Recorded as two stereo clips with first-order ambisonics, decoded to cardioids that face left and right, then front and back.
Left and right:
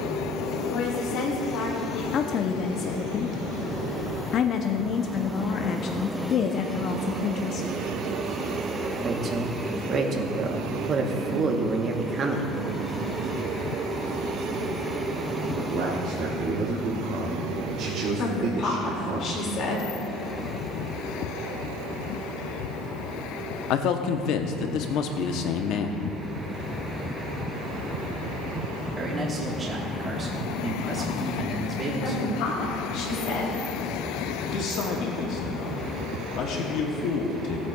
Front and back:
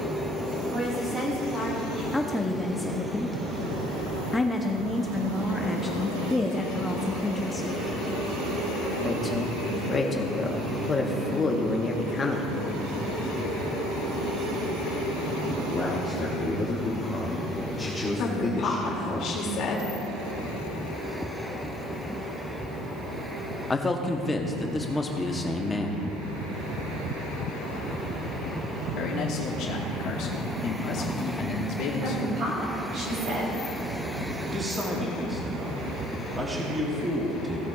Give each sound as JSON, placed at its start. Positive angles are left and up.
{"t": 0.7, "sound": "a woman speaking", "azimuth_deg": 105, "distance_m": 1.9}
{"t": 2.1, "sound": "a woman speaking", "azimuth_deg": 75, "distance_m": 0.6}
{"t": 9.0, "sound": "a woman speaking", "azimuth_deg": -60, "distance_m": 0.9}
{"t": 15.6, "sound": "a man speaking", "azimuth_deg": -80, "distance_m": 1.7}
{"t": 18.2, "sound": "a woman speaking", "azimuth_deg": 40, "distance_m": 2.0}
{"t": 23.7, "sound": "a man speaking", "azimuth_deg": 75, "distance_m": 0.8}
{"t": 28.9, "sound": "a man speaking", "azimuth_deg": -25, "distance_m": 1.3}
{"t": 32.0, "sound": "a woman speaking", "azimuth_deg": 125, "distance_m": 3.5}
{"t": 34.5, "sound": "a man speaking", "azimuth_deg": 105, "distance_m": 1.2}